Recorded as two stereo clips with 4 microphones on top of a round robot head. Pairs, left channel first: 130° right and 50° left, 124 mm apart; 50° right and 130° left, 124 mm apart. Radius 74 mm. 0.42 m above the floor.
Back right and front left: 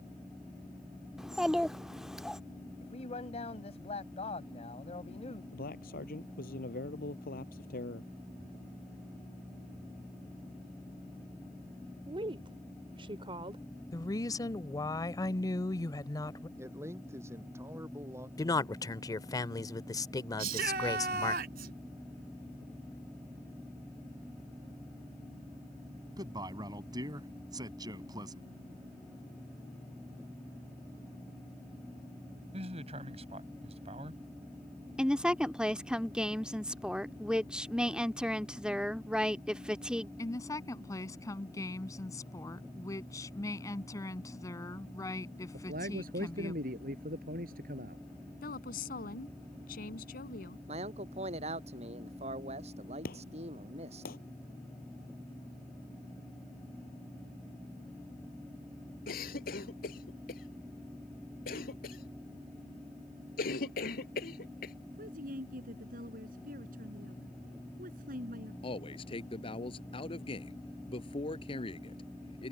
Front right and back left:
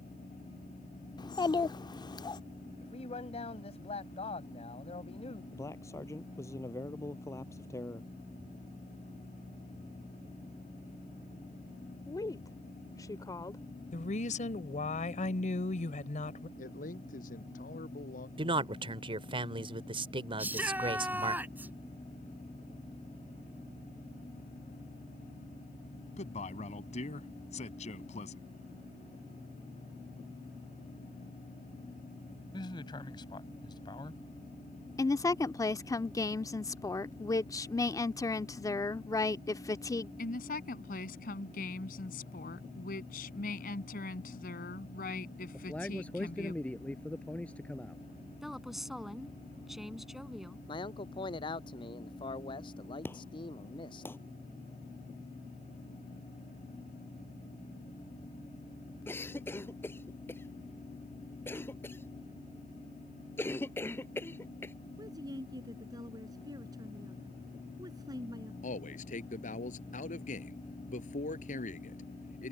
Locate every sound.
1.2 s a child speaking: 35° right
2.8 s a man speaking: 90° right
5.5 s a man speaking: 120° right
12.1 s a woman speaking: 10° left
13.9 s a woman speaking: 70° right
16.6 s a man speaking: 20° right
18.4 s a man speaking: 170° left
20.4 s a shout: 55° left
26.2 s a man speaking: 10° right
32.5 s a man speaking: 10° left
35.0 s a woman speaking: 25° right
40.2 s a woman speaking: 65° right
45.5 s a man speaking: 30° left
48.4 s a woman speaking: 140° right
50.7 s a man speaking: 5° left
53.0 s an explosion: 125° right
59.1 s a cough: 125° right
65.0 s a woman speaking: 70° left
68.6 s a man speaking: 80° right